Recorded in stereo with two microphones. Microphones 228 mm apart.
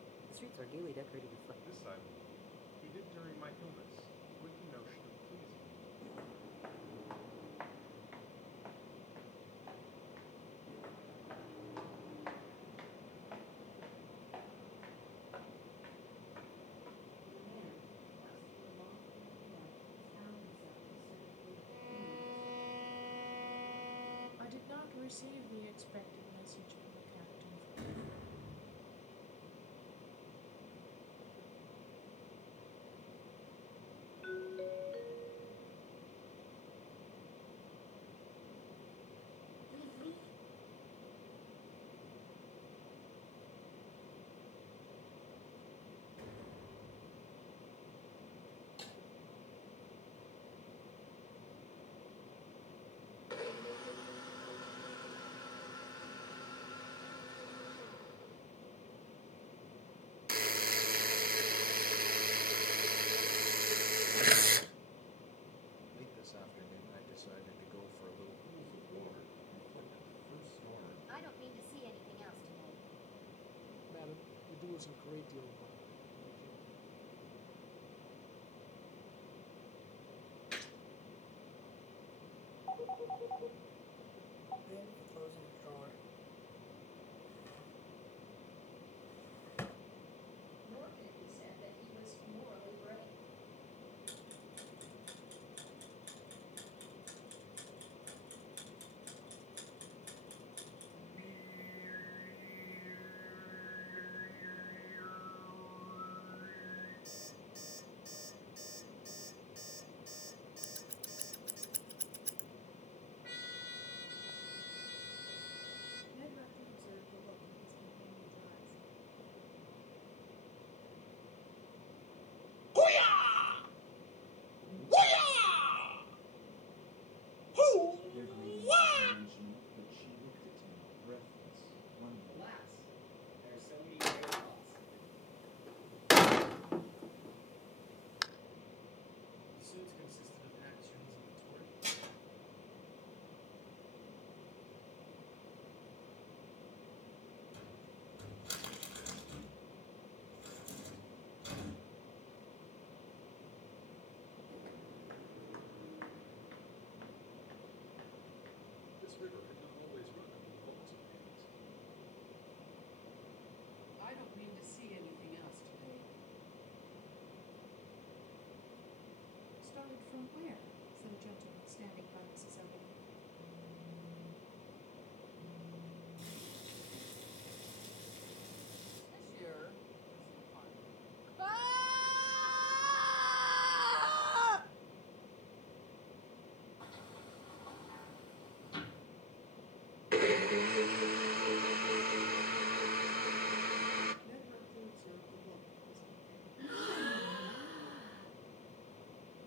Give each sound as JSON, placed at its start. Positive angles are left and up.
{"t": 0.3, "sound": "a man speaking", "side_deg": -10, "distance_m": 0.8}
{"t": 1.6, "sound": "a man speaking", "side_deg": 5, "distance_m": 2.0}
{"t": 6.0, "sound": "footsteps", "side_deg": 15, "distance_m": 1.0}
{"t": 10.7, "sound": "footsteps", "side_deg": 10, "distance_m": 3.0}
{"t": 17.2, "sound": "a woman speaking", "side_deg": -20, "distance_m": 7.5}
{"t": 21.7, "sound": "a violin", "side_deg": -35, "distance_m": 2.5}
{"t": 24.4, "sound": "a woman speaking", "side_deg": -55, "distance_m": 1.9}
{"t": 27.8, "sound": "an explosion", "side_deg": -55, "distance_m": 3.5}
{"t": 34.2, "sound": "a doorbell", "side_deg": 5, "distance_m": 2.5}
{"t": 39.7, "sound": "a child speaking", "side_deg": 70, "distance_m": 0.9}
{"t": 46.2, "sound": "an explosion", "side_deg": -60, "distance_m": 7.0}
{"t": 48.8, "sound": "a snare drum", "side_deg": 25, "distance_m": 8.0}
{"t": 53.3, "sound": "a blender", "side_deg": 15, "distance_m": 1.2}
{"t": 60.3, "sound": "a buzzer", "side_deg": -40, "distance_m": 0.7}
{"t": 65.9, "sound": "a man speaking", "side_deg": 15, "distance_m": 1.8}
{"t": 68.5, "sound": "a man speaking", "side_deg": 50, "distance_m": 5.5}
{"t": 71.1, "sound": "a woman speaking", "side_deg": -5, "distance_m": 3.0}
{"t": 73.9, "sound": "a man speaking", "side_deg": 15, "distance_m": 0.9}
{"t": 80.5, "sound": "a gunshot", "side_deg": 5, "distance_m": 2.5}
{"t": 82.7, "sound": "a phone ringing", "side_deg": 20, "distance_m": 2.0}
{"t": 84.7, "sound": "a drawer", "side_deg": 10, "distance_m": 0.9}
{"t": 90.6, "sound": "a woman speaking", "side_deg": 10, "distance_m": 9.0}
{"t": 94.1, "sound": "ticking", "side_deg": -50, "distance_m": 5.0}
{"t": 100.9, "sound": "singing", "side_deg": 20, "distance_m": 3.5}
{"t": 107.0, "sound": "an alarm clock", "side_deg": 85, "distance_m": 5.5}
{"t": 110.6, "sound": "scissors", "side_deg": -50, "distance_m": 0.6}
{"t": 113.2, "sound": "a trumpet", "side_deg": 50, "distance_m": 1.6}
{"t": 116.1, "sound": "a woman speaking", "side_deg": 35, "distance_m": 4.0}
{"t": 122.8, "sound": "a shout", "side_deg": 30, "distance_m": 1.9}
{"t": 128.1, "sound": "a man speaking", "side_deg": -70, "distance_m": 2.5}
{"t": 132.3, "sound": "a man speaking", "side_deg": -40, "distance_m": 10.0}
{"t": 134.0, "sound": "a door slam", "side_deg": 0, "distance_m": 0.5}
{"t": 139.6, "sound": "a man speaking", "side_deg": 45, "distance_m": 6.5}
{"t": 141.8, "sound": "dishes clattering", "side_deg": -30, "distance_m": 1.6}
{"t": 147.5, "sound": "a cupboard door", "side_deg": -60, "distance_m": 7.5}
{"t": 154.5, "sound": "footsteps", "side_deg": -35, "distance_m": 0.7}
{"t": 159.0, "sound": "a man speaking", "side_deg": 80, "distance_m": 6.5}
{"t": 164.0, "sound": "a woman speaking", "side_deg": 35, "distance_m": 4.0}
{"t": 169.6, "sound": "a woman speaking", "side_deg": -45, "distance_m": 3.5}
{"t": 173.3, "sound": "a phone buzzing", "side_deg": -40, "distance_m": 3.0}
{"t": 176.2, "sound": "boiling", "side_deg": -30, "distance_m": 8.0}
{"t": 179.1, "sound": "a woman speaking", "side_deg": 15, "distance_m": 2.5}
{"t": 181.4, "sound": "a shout", "side_deg": -20, "distance_m": 0.8}
{"t": 186.8, "sound": "a sliding door", "side_deg": 20, "distance_m": 3.0}
{"t": 190.1, "sound": "a blender", "side_deg": -40, "distance_m": 1.2}
{"t": 194.2, "sound": "a woman speaking", "side_deg": 35, "distance_m": 5.0}
{"t": 196.6, "sound": "a gasp", "side_deg": -60, "distance_m": 4.5}